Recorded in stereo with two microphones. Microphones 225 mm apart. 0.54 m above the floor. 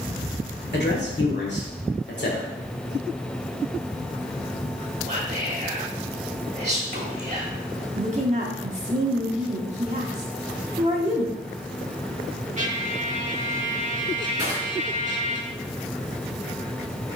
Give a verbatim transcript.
address, humorous, et cetera. Madera, es tuya. Looking up and seeing me, he asked, "Who are you?"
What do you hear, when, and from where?
0.7 s a woman speaking: 50° left (ahead or behind), 1.8 m
5.1 s whispering: 30° right (ahead or behind), 1.1 m
8.0 s a woman speaking: 30° right (ahead or behind), 0.9 m
12.6 s a trumpet: 35° right (ahead or behind), 1.1 m
14.4 s crushing: 50° left (ahead or behind), 3.5 m